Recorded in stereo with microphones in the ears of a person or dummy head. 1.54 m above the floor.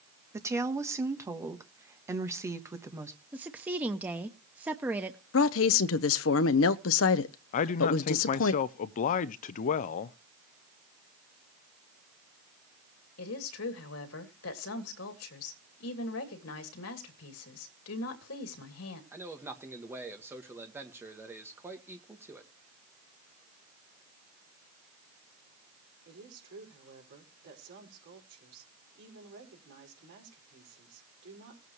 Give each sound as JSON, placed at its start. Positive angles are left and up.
{"t": 0.3, "sound": "a woman speaking", "side_deg": -15, "distance_m": 1.3}
{"t": 3.3, "sound": "a woman speaking", "side_deg": -10, "distance_m": 0.7}
{"t": 5.3, "sound": "a woman speaking", "side_deg": 70, "distance_m": 0.7}
{"t": 7.5, "sound": "a man speaking", "side_deg": 45, "distance_m": 0.5}
{"t": 13.2, "sound": "a woman speaking", "side_deg": 80, "distance_m": 2.5}
{"t": 19.1, "sound": "a man speaking", "side_deg": -10, "distance_m": 1.7}
{"t": 26.1, "sound": "a woman speaking", "side_deg": -65, "distance_m": 6.0}